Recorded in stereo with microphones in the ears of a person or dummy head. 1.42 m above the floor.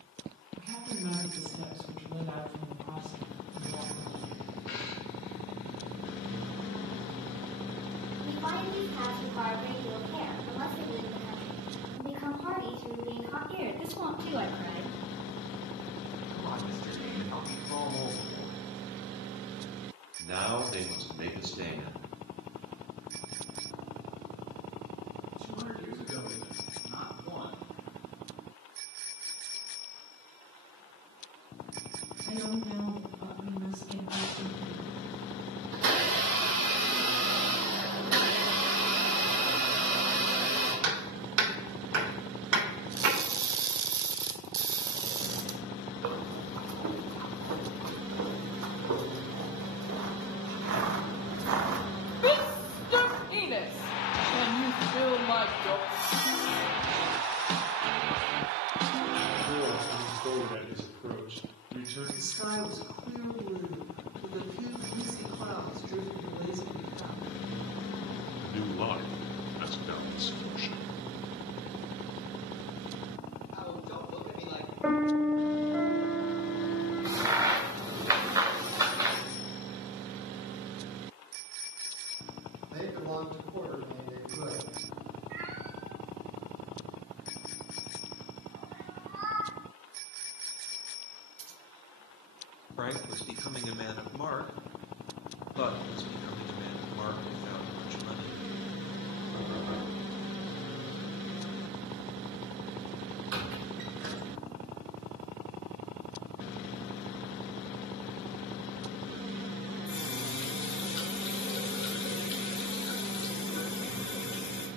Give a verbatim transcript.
Captain mounted the steps which led out from the crossing and walked along. We find these cats require great deal of care unless they live in the country and become hardy through being caught. Here, this won't do, I cried. Come on, Mister Dean, help me fall overboard. Now they must make a stand. Two hundred years ago, it was not one. I don't know, but we must get back to him. The sky was clear blue, with a few fleecy clouds drifting lazily down. New life has found the solution. Oh, don't look at me like... They belong to Quartermain, they could. Frank was becoming a man of mark, but was becoming a man of mark without much money.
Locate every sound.
0.6 s a woman speaking: 65° right (ahead or behind), 3.5 m; by 4.4 s 60° left (ahead or behind), 1.8 m
4.7 s a dropped coin: 55° left (ahead or behind), 1.8 m
8.2 s a woman speaking: 15° right (ahead or behind), 1.9 m
13.5 s a woman speaking: 25° right (ahead or behind), 0.9 m
16.3 s a man speaking: 60° left (ahead or behind), 0.6 m
20.2 s a man speaking: 50° right (ahead or behind), 0.9 m
25.4 s a man speaking: 70° right (ahead or behind), 3.5 m
32.2 s a woman speaking: 65° right (ahead or behind), 2.5 m
34.1 s a crack: 35° left (ahead or behind), 3 m
35.7 s a blender: 75° right (ahead or behind), 3 m
40.8 s hammering: 75° right (ahead or behind), 3.5 m
42.9 s crushing: 20° right (ahead or behind), 0.6 m
46.0 s breathing: 70° right (ahead or behind), 0.8 m
52.2 s a shout: 20° left (ahead or behind), 0.7 m
55.9 s a squeak: 70° right (ahead or behind), 3.5 m
59.3 s a man speaking: 30° right (ahead or behind), 0.8 m
62.1 s a woman speaking: 65° right (ahead or behind), 1.3 m
68.4 s a man speaking: 55° left (ahead or behind), 0.5 m
73.5 s a man speaking: 70° left (ahead or behind), 1.7 m
74.8 s a piano: 5° right (ahead or behind), 1.2 m
77.0 s a crack: 15° right (ahead or behind), 0.7 m
82.7 s a man speaking: 85° right, 2.5 m
85.3 s a cat meowing: 60° right (ahead or behind), 1.2 m
91.4 s scissors: 65° right (ahead or behind), 1.0 m
92.8 s a man speaking: 50° left (ahead or behind), 0.8 m
99.3 s knocking: 70° right (ahead or behind), 3.5 m
103.3 s a squeak: 65° right (ahead or behind), 1.7 m
109.9 s a running tap: 35° left (ahead or behind), 1.2 m